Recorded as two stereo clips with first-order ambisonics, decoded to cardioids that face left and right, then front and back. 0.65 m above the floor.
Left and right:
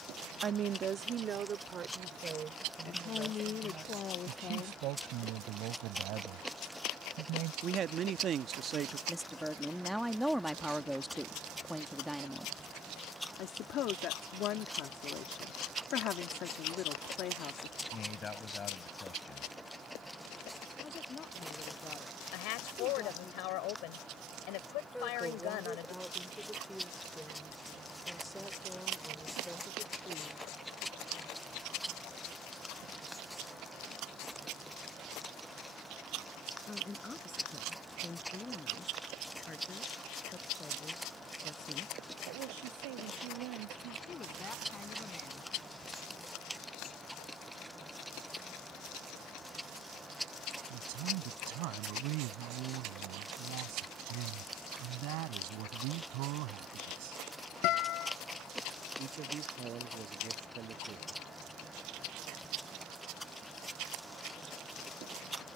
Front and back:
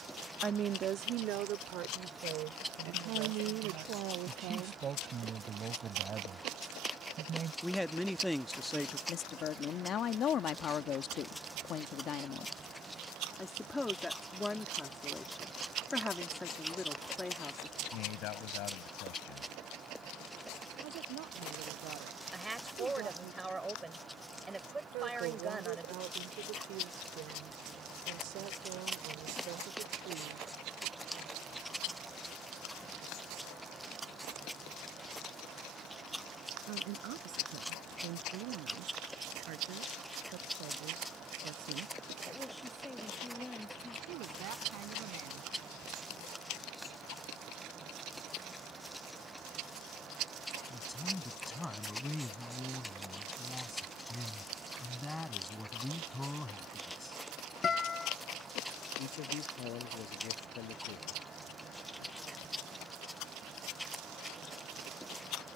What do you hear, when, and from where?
0.4 s a woman speaking: 125° right; by 3.8 s 155° right
2.8 s a woman speaking: 150° left
4.3 s a man speaking: 120° right
7.6 s a man speaking: 85° right
9.1 s a woman speaking: 5° right
13.4 s a woman speaking: 80° left
17.9 s a man speaking: 20° left
20.8 s a woman speaking: 160° left
22.3 s a woman speaking: 100° left
24.9 s a woman speaking: straight behind
36.7 s a woman speaking: 170° left
42.3 s a woman speaking: 80° right
44.1 s a woman speaking: 160° left
50.7 s a man speaking: 85° right
57.6 s a guitar: 65° left
59.0 s a man speaking: 35° right